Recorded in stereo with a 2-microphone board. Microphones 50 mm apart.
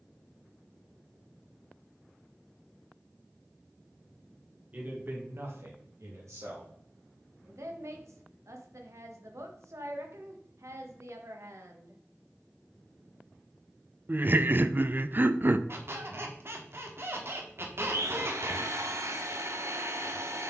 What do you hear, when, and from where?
4.7 s a man speaking: 30° right (ahead or behind), 2.5 m; by 6.7 s 75° right (ahead or behind), 2.5 m
7.5 s a woman speaking: 75° right (ahead or behind), 1.7 m
14.1 s laughter: 40° right (ahead or behind), 0.5 m
15.7 s a squeak: 55° right (ahead or behind), 1.4 m
17.8 s a blender: 65° right (ahead or behind), 1.1 m